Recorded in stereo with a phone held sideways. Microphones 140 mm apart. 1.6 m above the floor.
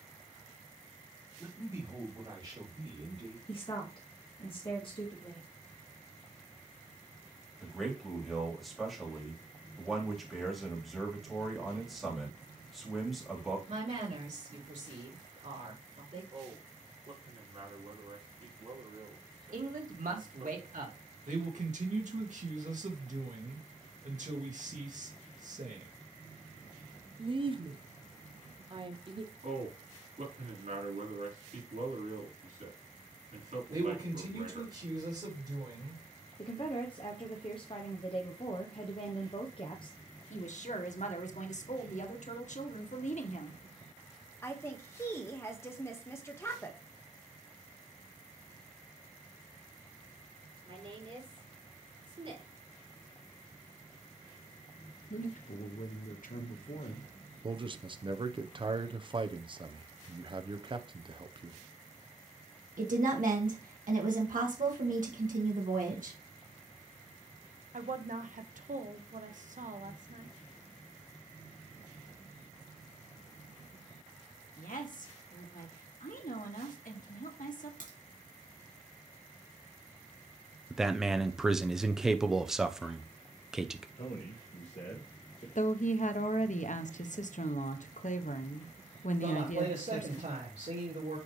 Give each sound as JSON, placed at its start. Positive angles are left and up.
{"t": 1.4, "sound": "a man speaking", "side_deg": -25, "distance_m": 3.5}
{"t": 3.5, "sound": "a woman speaking", "side_deg": 40, "distance_m": 2.5}
{"t": 7.6, "sound": "a man speaking", "side_deg": 0, "distance_m": 3.5}
{"t": 13.7, "sound": "a woman speaking", "side_deg": -65, "distance_m": 4.5}
{"t": 16.3, "sound": "a man speaking", "side_deg": -45, "distance_m": 4.0}
{"t": 19.5, "sound": "a man speaking", "side_deg": -85, "distance_m": 2.0}
{"t": 21.3, "sound": "a man speaking", "side_deg": -65, "distance_m": 2.0}
{"t": 27.2, "sound": "a woman speaking", "side_deg": -40, "distance_m": 0.8}
{"t": 29.4, "sound": "a man speaking", "side_deg": -80, "distance_m": 4.0}
{"t": 33.7, "sound": "a man speaking", "side_deg": -35, "distance_m": 4.5}
{"t": 36.4, "sound": "a woman speaking", "side_deg": 40, "distance_m": 0.8}
{"t": 40.3, "sound": "a woman speaking", "side_deg": 65, "distance_m": 1.3}
{"t": 44.4, "sound": "a woman speaking", "side_deg": 20, "distance_m": 1.5}
{"t": 50.6, "sound": "a woman speaking", "side_deg": -50, "distance_m": 5.0}
{"t": 55.1, "sound": "a man speaking", "side_deg": 85, "distance_m": 0.8}
{"t": 57.4, "sound": "a man speaking", "side_deg": -40, "distance_m": 0.8}
{"t": 62.8, "sound": "a woman speaking", "side_deg": -75, "distance_m": 1.6}
{"t": 67.7, "sound": "a woman speaking", "side_deg": -70, "distance_m": 0.9}
{"t": 74.6, "sound": "a woman speaking", "side_deg": 80, "distance_m": 1.8}
{"t": 77.8, "sound": "a crack", "side_deg": -70, "distance_m": 3.0}
{"t": 80.7, "sound": "a man speaking", "side_deg": -5, "distance_m": 0.5}
{"t": 84.0, "sound": "a man speaking", "side_deg": 55, "distance_m": 1.7}
{"t": 85.5, "sound": "a woman speaking", "side_deg": 65, "distance_m": 0.8}
{"t": 89.2, "sound": "a man speaking", "side_deg": -85, "distance_m": 2.5}